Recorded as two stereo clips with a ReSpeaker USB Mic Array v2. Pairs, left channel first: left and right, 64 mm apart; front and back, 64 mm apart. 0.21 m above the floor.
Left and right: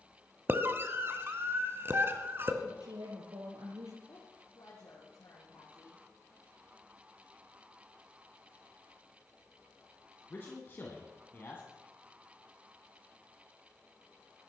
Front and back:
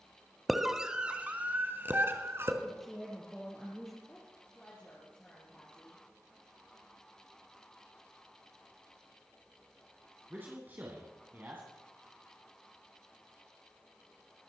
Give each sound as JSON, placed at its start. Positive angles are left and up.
{"t": 0.5, "sound": "a scream", "azimuth_deg": -90, "distance_m": 1.1}
{"t": 2.6, "sound": "a woman speaking", "azimuth_deg": -90, "distance_m": 5.0}
{"t": 4.1, "sound": "a woman speaking", "azimuth_deg": 65, "distance_m": 3.5}
{"t": 10.3, "sound": "a man speaking", "azimuth_deg": 130, "distance_m": 2.5}